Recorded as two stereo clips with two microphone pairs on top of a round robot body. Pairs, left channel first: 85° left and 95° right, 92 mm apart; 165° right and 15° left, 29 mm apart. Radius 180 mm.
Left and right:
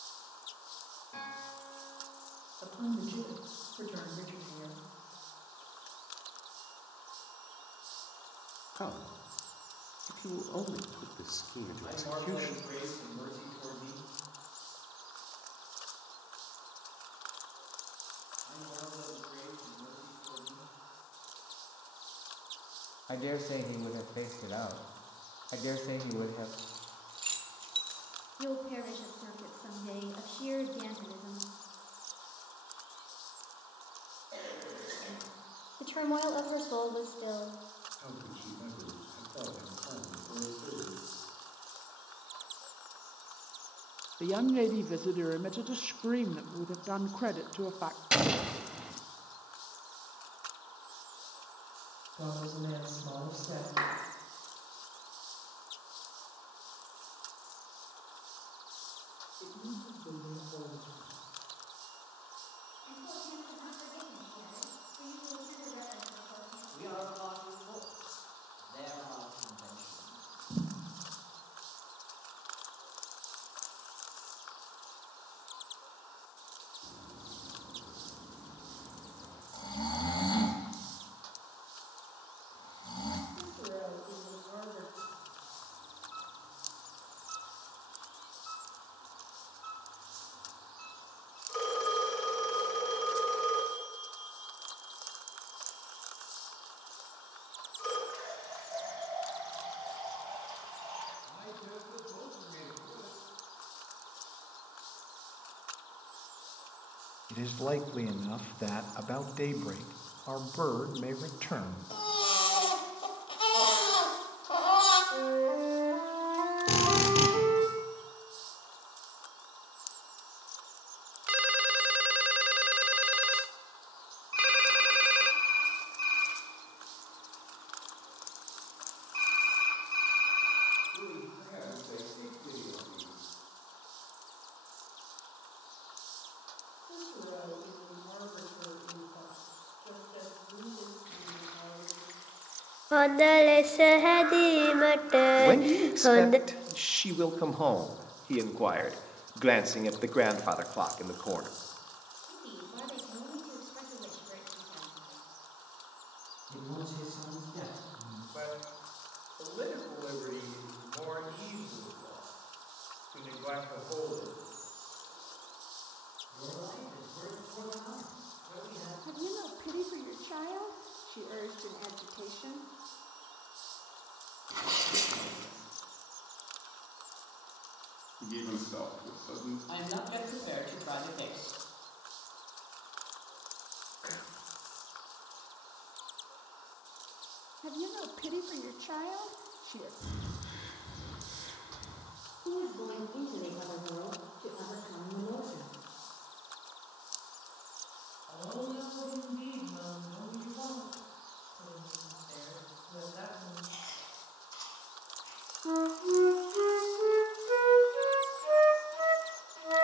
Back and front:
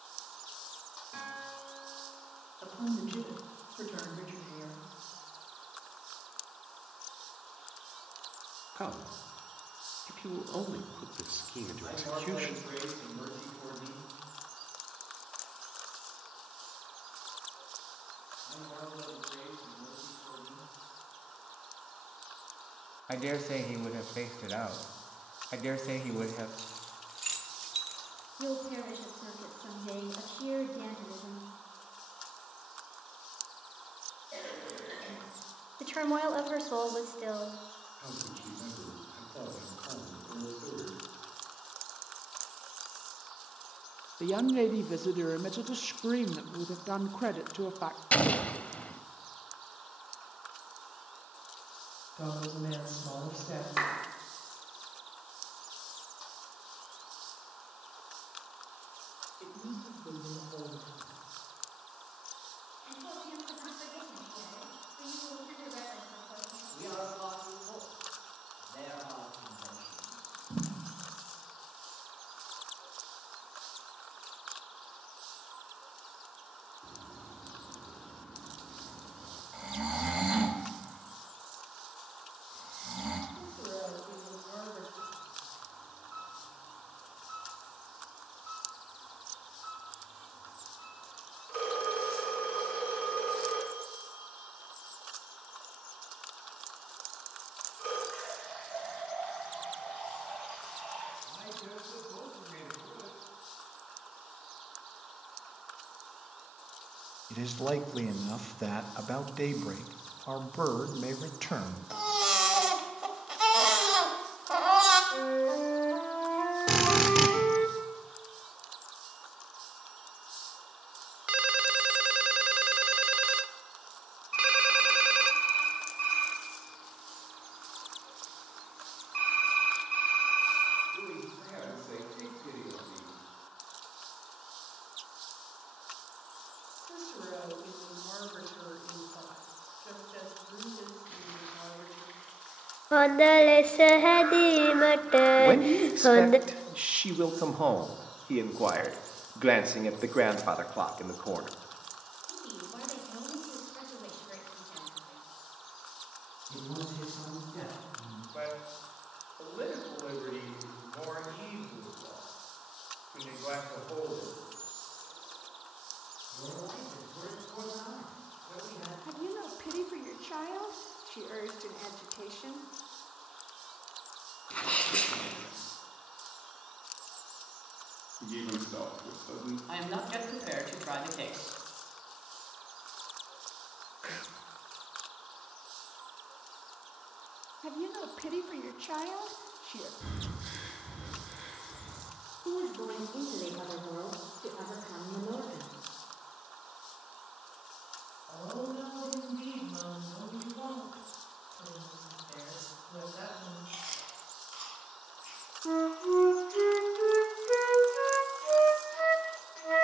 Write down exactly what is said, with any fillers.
Upon the gibbet, returned Richard Hare. Come, if you will only put this scheme into execution. I marvel at his grace and mercy toward me. I marvel at his grace and mercy toward me. I dare say he would have faced it out. I dare say he would have. You'll perish at circuit someday of sheer dandyism. The turmoil of her soul was still. How could she ever have thought how calm or absurd? The young lady visitor emitted a scream that would have done credit to a fact. God was a man small of stature. It needs a building all the time. And hope him to not forget me, Sharon, for you will tender reverence before him. We are a party of hope. There are conventions. It is likely enough that, about daybreak, our bird may return. Please, for heaven's sake, take pity on me. Cicero is an arbiter in thought, just as Brutus is an arbiter. When do you expect she will come home? He inquired, glancing at the grandfather clock in the corner. Indeed, Barbe can only to express a wish for it to be satisfied. It was his son's death. But political liberty is more easily lost. To neglect the holy. Your life is worth more than ours. So we had. Have you no pity for your child? She urged in agitation. He gave himself to a sudden. I am not yet prepared to try the case. Have you no pity for your child? She urged. Who is going into the other world to overcome the Lorcan? Oh, no, indeed, Mum. No, you won't. Put in Missus Stairs, whoever that means.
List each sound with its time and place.
1.1 s a guitar: 25° left, 3.5 m
2.6 s a woman speaking: 65° right, 3 m
8.8 s a man speaking: 40° left, 1.2 m
11.8 s a man speaking: 10° left, 4 m
18.4 s a man speaking: 85° right, 4.5 m
23.1 s a man speaking: 105° left, 0.9 m
26.6 s keys jangling: 80° right, 1.1 m
28.4 s a woman speaking: 5° left, 1.6 m
34.3 s a cough: 60° right, 3.5 m
35.8 s a woman speaking: 75° left, 1.1 m
38.0 s a man speaking: 65° right, 3 m
44.2 s a woman speaking: 125° right, 0.6 m
48.1 s an explosion: 170° right, 0.7 m
52.2 s a woman speaking: 100° right, 4 m
53.8 s a clap: 60° right, 2.0 m
59.4 s a woman speaking: 50° left, 2.5 m
62.8 s a woman speaking: 45° left, 5 m
66.7 s a man speaking: 10° left, 3 m
70.5 s a thud: 45° right, 0.7 m
76.8 s footsteps: 75° right, 1.8 m; by 79.4 s straight ahead, 1.6 m
79.5 s snoring: 55° left, 1.7 m
83.3 s a woman speaking: 110° right, 2.5 m
85.0 s a camera shutter: 5° left, 3.5 m
91.5 s a phone ringing: 5° right, 3.5 m
98.1 s a running tap: 50° right, 4 m
101.2 s a man speaking: 55° left, 5 m
107.3 s a man speaking: 155° left, 1.0 m
111.9 s a baby crying: 70° left, 1.4 m
115.1 s a flute: 115° right, 1.5 m
116.7 s a drill: 80° left, 0.6 m
121.3 s a ringtone: 45° right, 0.6 m
124.3 s typing on a keyboard: 55° right, 5 m
130.9 s a man speaking: 25° left, 4.5 m
136.8 s a woman speaking: 65° left, 2 m
141.1 s crumpling: 20° right, 3.5 m
142.9 s singing: 170° right, 0.6 m
145.4 s a man speaking: 25° right, 0.8 m
152.3 s a woman speaking: 60° right, 2.5 m
156.5 s a man speaking: 110° right, 5 m
158.3 s a man speaking: 45° right, 3.5 m
164.5 s a squeak: 90° right, 2.5 m
166.3 s a man speaking: 5° left, 4.5 m
169.1 s a woman speaking: 100° right, 1.4 m
174.5 s a sneeze: 130° right, 1.8 m
178.2 s a man speaking: 15° left, 1.8 m
179.7 s a woman speaking: 70° left, 2 m
184.0 s whispering: 80° left, 1.0 m
187.6 s a woman speaking: 65° right, 1.0 m
190.0 s breathing: 35° left, 3.5 m
192.4 s a woman speaking: 80° left, 2.5 m
198.3 s a woman speaking: 10° left, 5 m
203.7 s chewing: 30° left, 3 m
205.7 s a flute: 85° right, 1.3 m